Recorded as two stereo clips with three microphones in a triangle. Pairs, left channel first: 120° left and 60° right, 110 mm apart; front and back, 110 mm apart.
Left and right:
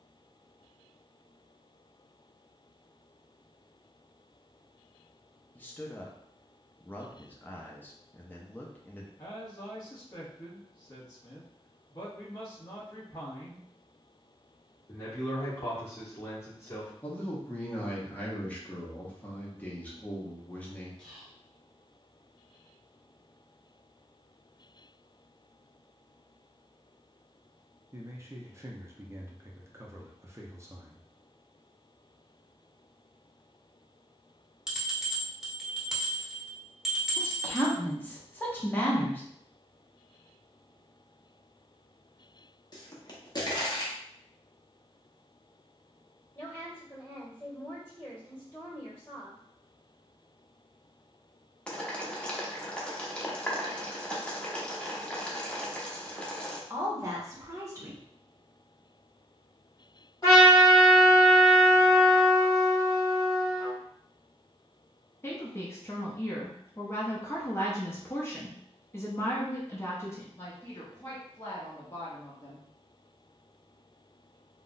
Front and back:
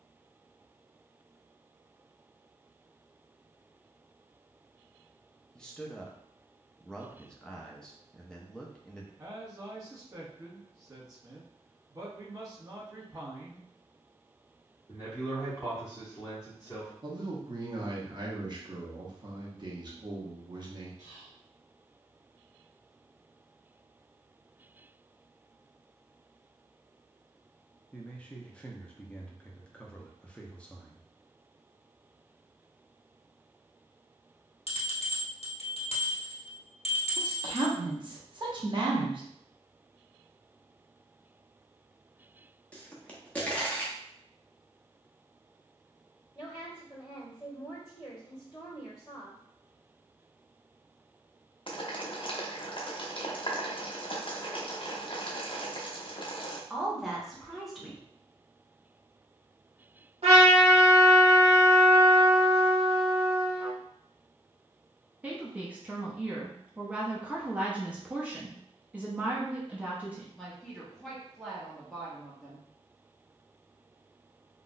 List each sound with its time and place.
5.5 s a man speaking: 75° left, 0.5 m
9.2 s a man speaking: 145° left, 1.3 m
14.9 s a man speaking: 60° left, 1.2 m
17.0 s a man speaking: 170° right, 0.9 m
21.0 s whispering: 35° left, 1.4 m
27.9 s a man speaking: 65° right, 0.5 m
34.7 s a bell: 25° left, 0.8 m
37.2 s a woman speaking: 175° right, 0.9 m
42.7 s a pop: 75° left, 0.7 m
46.4 s a woman speaking: 50° left, 2.0 m
51.7 s boiling: 40° left, 0.6 m
56.7 s a woman speaking: 90° right, 0.9 m
60.2 s a trumpet: 175° left, 0.9 m
65.2 s a woman speaking: 125° left, 0.6 m
70.4 s a woman speaking: 85° left, 0.9 m